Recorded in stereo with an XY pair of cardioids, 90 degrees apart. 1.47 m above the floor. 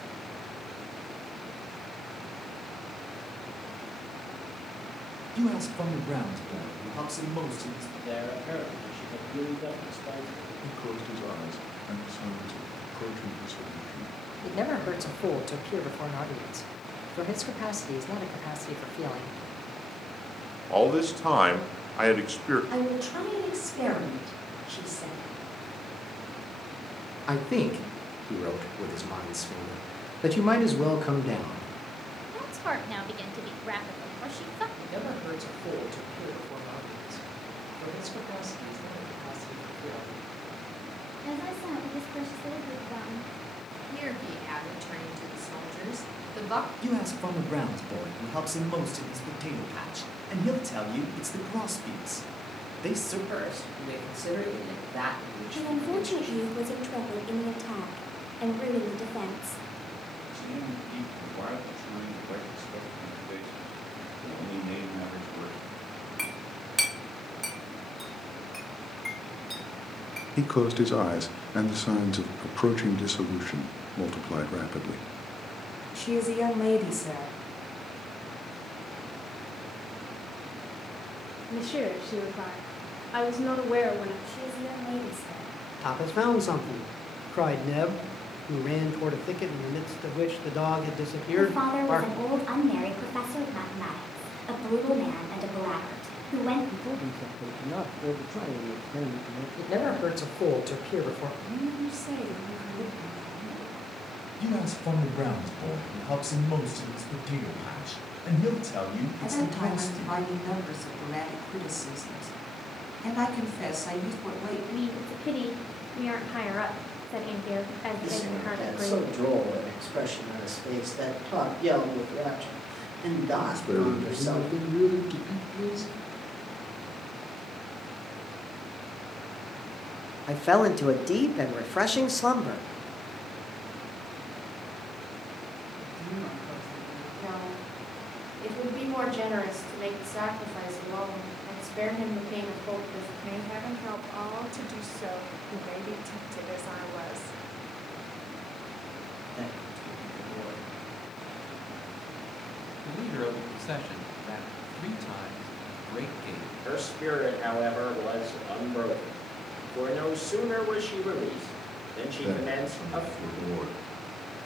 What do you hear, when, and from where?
5.3 s a man speaking: 40° right, 0.9 m; by 7.9 s 10° left, 1.7 m
8.0 s a man speaking: 30° left, 1.1 m
10.6 s a man speaking: 60° left, 0.7 m
14.4 s a man speaking: 50° left, 0.5 m
20.7 s a man speaking: 5° right, 0.6 m
22.7 s a woman speaking: 55° right, 2.5 m
27.3 s a man speaking: 20° left, 0.7 m
32.3 s a woman speaking: 30° right, 0.7 m
34.8 s a man speaking: 50° right, 1.4 m
41.2 s a woman speaking: 20° right, 1.0 m
43.9 s a woman speaking: 20° right, 1.3 m
46.8 s a man speaking: 10° right, 1.0 m
53.3 s a man speaking: 45° right, 2.5 m
55.5 s a woman speaking: 15° left, 1.0 m
60.3 s a man speaking: 60° right, 2 m
66.2 s a clink: 10° right, 1.3 m
70.4 s a man speaking: 25° left, 0.5 m
76.0 s a woman speaking: 30° left, 1.3 m
81.5 s a woman speaking: 20° left, 0.6 m
84.2 s a woman speaking: 10° left, 2.5 m
85.8 s a man speaking: 55° left, 0.6 m
91.4 s a woman speaking: 15° right, 1.7 m
96.7 s a man speaking: straight ahead, 0.5 m
99.6 s a man speaking: 50° left, 0.6 m
101.4 s a woman speaking: 45° right, 1.1 m
104.4 s a man speaking: 50° left, 0.8 m
109.2 s a woman speaking: 15° left, 1.8 m
114.7 s a woman speaking: 40° left, 0.6 m
118.0 s a man speaking: 65° right, 1.8 m
123.5 s a man speaking: 20° left, 1.9 m
130.3 s a man speaking: 25° left, 0.6 m
135.8 s a woman speaking: 50° right, 1.3 m
137.2 s a woman speaking: 20° right, 2 m
143.2 s a woman speaking: 50° right, 0.9 m
149.3 s a man speaking: 10° right, 1.9 m
152.8 s a man speaking: 50° left, 0.9 m
156.7 s a man speaking: 10° right, 1.9 m
162.2 s a man speaking: 40° right, 1.5 m